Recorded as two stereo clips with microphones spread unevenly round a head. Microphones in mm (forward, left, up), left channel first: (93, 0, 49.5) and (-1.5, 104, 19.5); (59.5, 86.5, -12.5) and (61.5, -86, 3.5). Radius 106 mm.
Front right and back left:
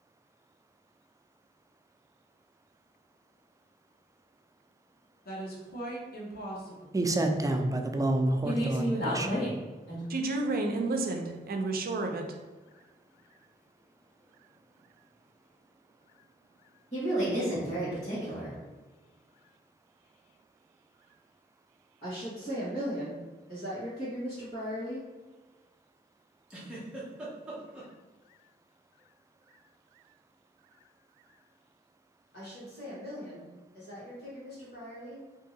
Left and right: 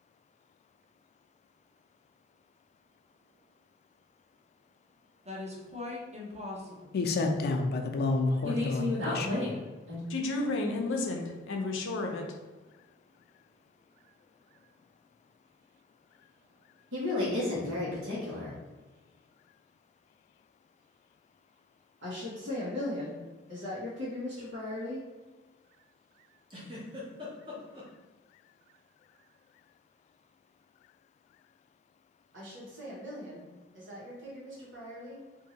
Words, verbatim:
That is quite impossible. He sat down by the blown hawthorn bush. She drew rein and listened, and was sure of it. He really isn't very particular. I should say a million. Is that your figure, Mister Brierly? I should say a million. Is that your figure, Mister Brierly?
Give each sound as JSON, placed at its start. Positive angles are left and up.
{"t": 5.2, "sound": "a woman speaking", "azimuth_deg": -35, "distance_m": 0.9}
{"t": 6.9, "sound": "a man speaking", "azimuth_deg": 70, "distance_m": 0.5}
{"t": 8.4, "sound": "a woman speaking", "azimuth_deg": -105, "distance_m": 1.4}
{"t": 10.1, "sound": "a woman speaking", "azimuth_deg": 115, "distance_m": 0.6}
{"t": 16.9, "sound": "a woman speaking", "azimuth_deg": -105, "distance_m": 1.4}
{"t": 22.0, "sound": "a woman speaking", "azimuth_deg": -100, "distance_m": 1.3}
{"t": 26.5, "sound": "a giggle", "azimuth_deg": -155, "distance_m": 0.7}
{"t": 32.3, "sound": "a woman speaking", "azimuth_deg": -80, "distance_m": 1.4}